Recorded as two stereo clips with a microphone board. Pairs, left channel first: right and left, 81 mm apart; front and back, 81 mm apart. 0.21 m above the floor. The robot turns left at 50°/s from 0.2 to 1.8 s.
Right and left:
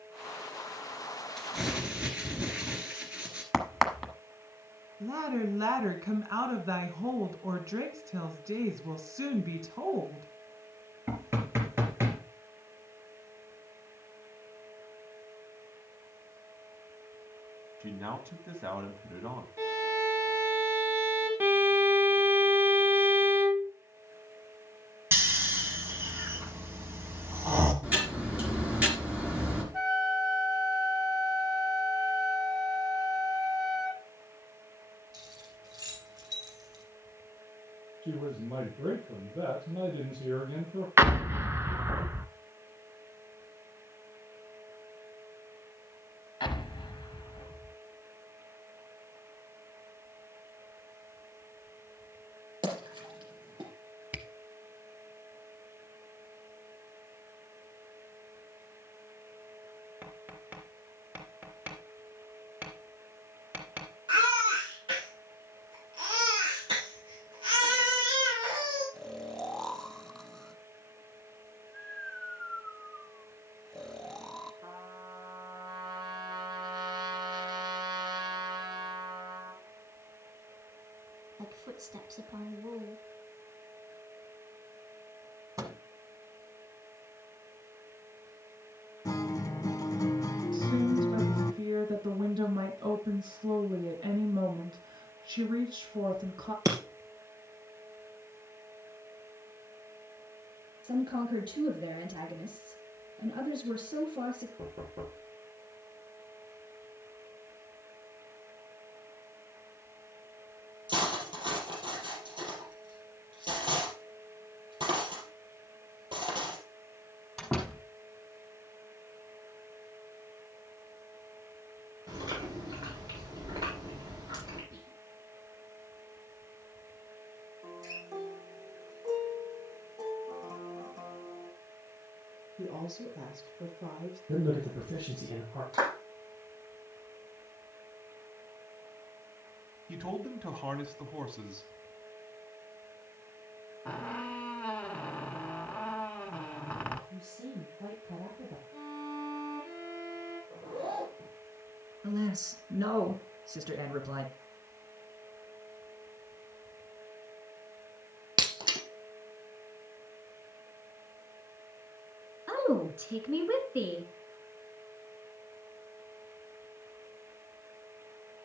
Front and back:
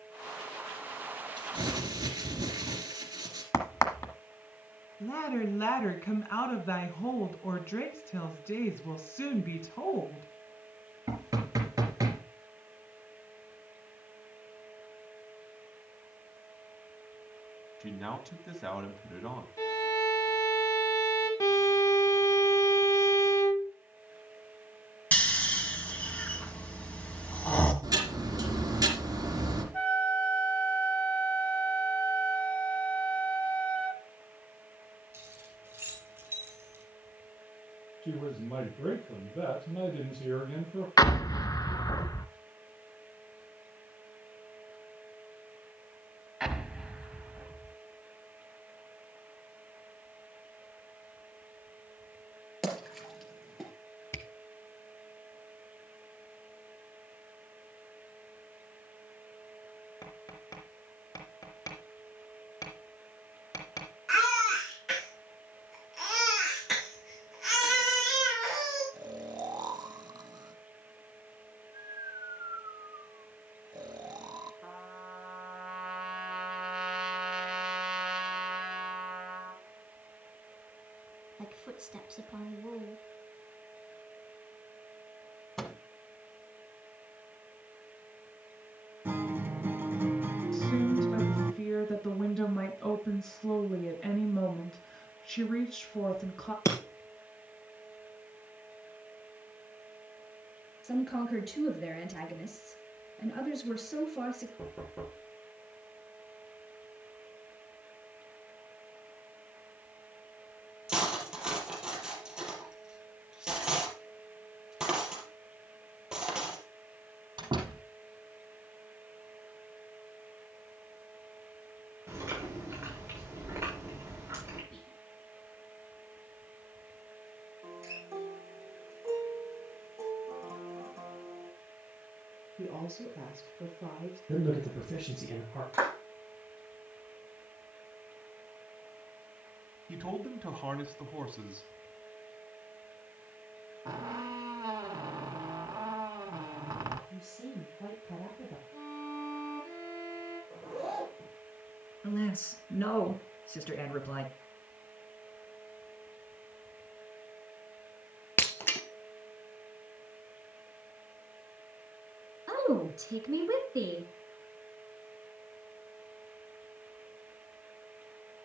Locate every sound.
1.4 s crumpling: 175° right, 2.0 m; by 3.4 s 165° left, 2.0 m
3.5 s a crack: straight ahead, 1.3 m
5.0 s a woman speaking: 50° left, 1.8 m
11.1 s knocking: 145° left, 3.5 m
17.8 s a man speaking: 95° left, 1.6 m
19.6 s a violin: 40° left, 3 m
21.4 s a violin: 30° left, 0.6 m
25.1 s snoring: 55° left, 1.9 m
27.8 s ticking: 160° left, 3.5 m
29.7 s a flute: 15° left, 1.7 m
35.1 s keys jangling: 125° left, 3 m
38.0 s a man speaking: 75° left, 5 m
41.0 s an explosion: 35° left, 0.7 m
46.4 s an explosion: 95° right, 0.8 m
52.6 s a splash: 90° left, 3.5 m
54.1 s a camera shutter: 30° left, 0.8 m
60.0 s tapping: 25° left, 3 m
64.1 s a baby crying: 95° left, 5 m
68.9 s snoring: 170° right, 0.8 m
74.6 s a trumpet: 100° left, 3 m
81.4 s a woman speaking: 105° left, 2.5 m
85.6 s a microwave: 85° left, 1.2 m
89.0 s a guitar: 120° right, 0.5 m
90.5 s a woman speaking: 85° left, 3.5 m
96.7 s breaking glass: 50° left, 3 m
100.8 s a woman speaking: 90° left, 4 m
104.6 s knocking: 90° left, 6.5 m
110.9 s cutlery clinking: 100° left, 3.5 m
117.4 s a door slam: straight behind, 4 m
122.1 s chewing: 125° left, 7 m
124.7 s whispering: 70° left, 1.8 m
127.6 s a guitar: 130° left, 4 m
132.6 s a woman speaking: 120° left, 5.5 m
134.3 s a man speaking: 100° left, 4 m
135.7 s a clap: 120° left, 8 m
139.9 s a man speaking: 140° left, 1.6 m
143.8 s a squeak: 160° right, 0.9 m
147.1 s a woman speaking: 85° left, 5 m
148.7 s a violin: 130° left, 4.5 m
150.5 s a zipper: 95° left, 3 m
152.0 s a man speaking: 60° left, 2.5 m
158.4 s breaking glass: 65° left, 1.0 m
162.5 s a woman speaking: 150° left, 2.5 m